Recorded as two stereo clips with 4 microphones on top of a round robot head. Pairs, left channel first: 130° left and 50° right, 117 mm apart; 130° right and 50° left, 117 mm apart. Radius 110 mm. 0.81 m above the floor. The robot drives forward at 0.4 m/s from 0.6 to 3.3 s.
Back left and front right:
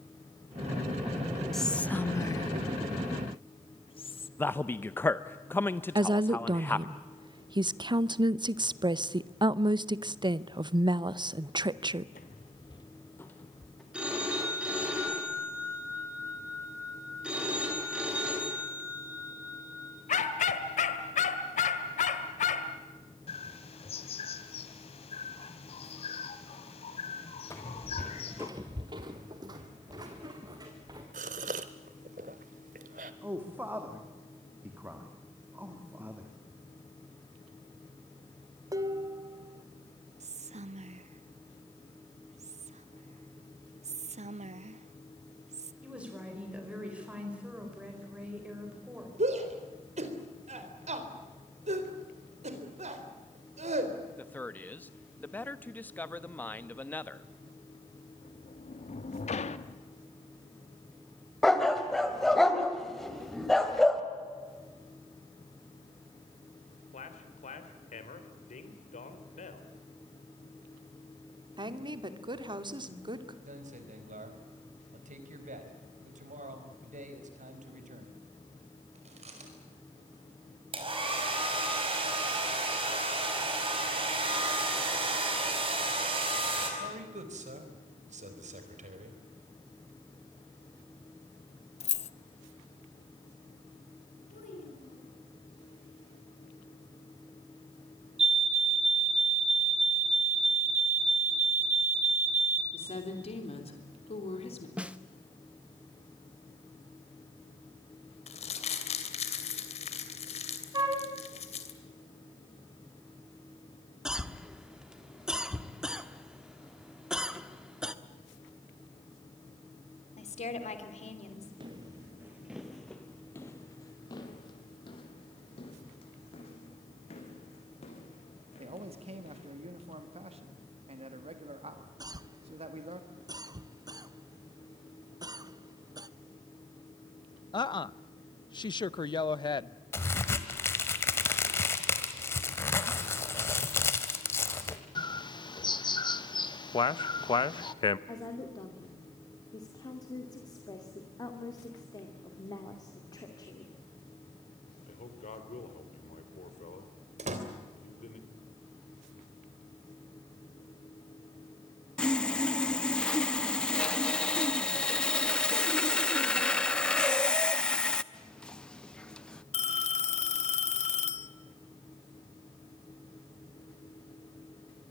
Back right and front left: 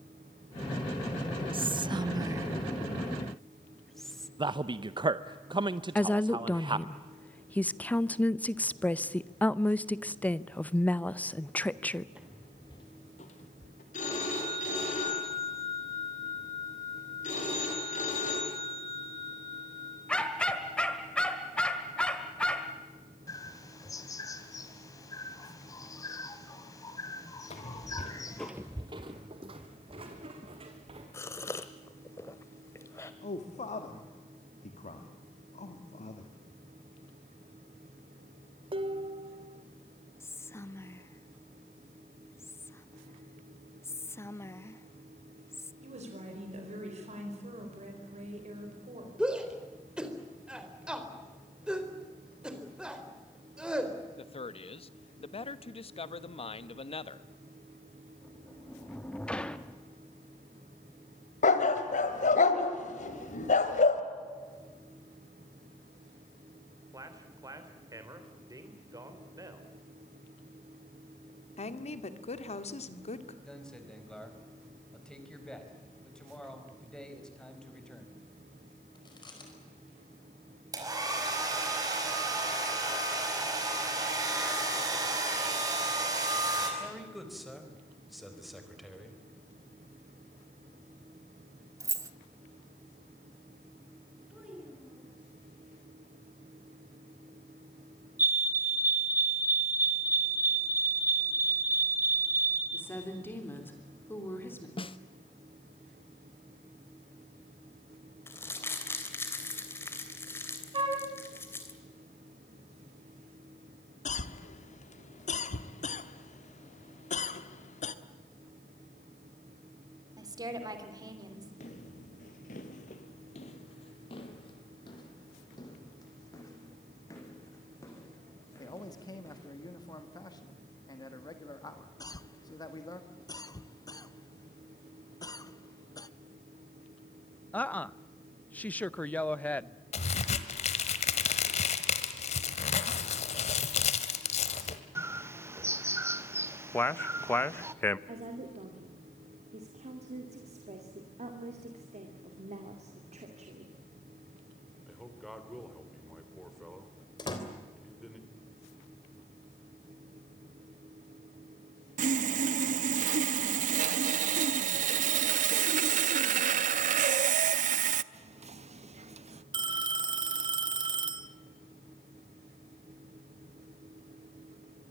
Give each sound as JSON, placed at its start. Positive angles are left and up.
{"t": 1.5, "sound": "whispering", "azimuth_deg": 40, "distance_m": 0.6}
{"t": 4.4, "sound": "a man speaking", "azimuth_deg": 65, "distance_m": 0.7}
{"t": 6.0, "sound": "a woman speaking", "azimuth_deg": -60, "distance_m": 0.7}
{"t": 12.2, "sound": "footsteps", "azimuth_deg": 130, "distance_m": 1.0}
{"t": 13.9, "sound": "a phone ringing", "azimuth_deg": -135, "distance_m": 9.0}
{"t": 20.1, "sound": "a dog barking", "azimuth_deg": 150, "distance_m": 1.5}
{"t": 23.3, "sound": "a bird", "azimuth_deg": 170, "distance_m": 1.7}
{"t": 27.5, "sound": "footsteps", "azimuth_deg": -165, "distance_m": 1.5}
{"t": 31.1, "sound": "a gasp", "azimuth_deg": -60, "distance_m": 0.7}
{"t": 33.2, "sound": "a man speaking", "azimuth_deg": -125, "distance_m": 2.0}
{"t": 38.7, "sound": "dishes clattering", "azimuth_deg": 10, "distance_m": 1.4}
{"t": 40.2, "sound": "whispering", "azimuth_deg": -60, "distance_m": 0.9}
{"t": 45.8, "sound": "a woman speaking", "azimuth_deg": 30, "distance_m": 4.5}
{"t": 49.2, "sound": "a shout", "azimuth_deg": -30, "distance_m": 4.0}
{"t": 54.2, "sound": "a man speaking", "azimuth_deg": -155, "distance_m": 1.2}
{"t": 58.2, "sound": "a sliding door", "azimuth_deg": 150, "distance_m": 1.2}
{"t": 61.4, "sound": "a dog barking", "azimuth_deg": -145, "distance_m": 2.0}
{"t": 66.9, "sound": "a man speaking", "azimuth_deg": 115, "distance_m": 3.5}
{"t": 71.6, "sound": "a woman speaking", "azimuth_deg": -100, "distance_m": 1.9}
{"t": 73.5, "sound": "a man speaking", "azimuth_deg": -45, "distance_m": 4.0}
{"t": 79.0, "sound": "chewing", "azimuth_deg": -80, "distance_m": 5.5}
{"t": 80.7, "sound": "a hair dryer", "azimuth_deg": -10, "distance_m": 5.0}
{"t": 86.8, "sound": "a man speaking", "azimuth_deg": -40, "distance_m": 4.5}
{"t": 91.8, "sound": "keys jangling", "azimuth_deg": 115, "distance_m": 0.7}
{"t": 94.3, "sound": "a child speaking", "azimuth_deg": 135, "distance_m": 7.0}
{"t": 98.2, "sound": "a fire alarm", "azimuth_deg": -20, "distance_m": 5.5}
{"t": 102.7, "sound": "a woman speaking", "azimuth_deg": 160, "distance_m": 3.5}
{"t": 104.8, "sound": "a snare drum", "azimuth_deg": -130, "distance_m": 1.3}
{"t": 108.3, "sound": "crumpling", "azimuth_deg": 160, "distance_m": 3.0}
{"t": 110.7, "sound": "a flute", "azimuth_deg": 5, "distance_m": 4.0}
{"t": 114.0, "sound": "a cough", "azimuth_deg": -135, "distance_m": 1.6}
{"t": 120.2, "sound": "a woman speaking", "azimuth_deg": 110, "distance_m": 3.0}
{"t": 121.6, "sound": "footsteps", "azimuth_deg": -100, "distance_m": 1.2}
{"t": 128.6, "sound": "a man speaking", "azimuth_deg": -75, "distance_m": 1.8}
{"t": 132.0, "sound": "a cough", "azimuth_deg": -90, "distance_m": 0.9}
{"t": 137.5, "sound": "a woman speaking", "azimuth_deg": 160, "distance_m": 0.7}
{"t": 139.9, "sound": "a crack", "azimuth_deg": -160, "distance_m": 1.3}
{"t": 144.9, "sound": "a bird", "azimuth_deg": 110, "distance_m": 1.3}
{"t": 146.7, "sound": "a man speaking", "azimuth_deg": 165, "distance_m": 0.8}
{"t": 148.1, "sound": "a woman speaking", "azimuth_deg": 70, "distance_m": 2.5}
{"t": 154.9, "sound": "a man speaking", "azimuth_deg": 140, "distance_m": 3.0}
{"t": 157.2, "sound": "a door slam", "azimuth_deg": -75, "distance_m": 3.0}
{"t": 162.0, "sound": "sawing", "azimuth_deg": 45, "distance_m": 0.5}
{"t": 168.1, "sound": "whispering", "azimuth_deg": 45, "distance_m": 0.8}
{"t": 169.5, "sound": "a phone ringing", "azimuth_deg": 100, "distance_m": 1.6}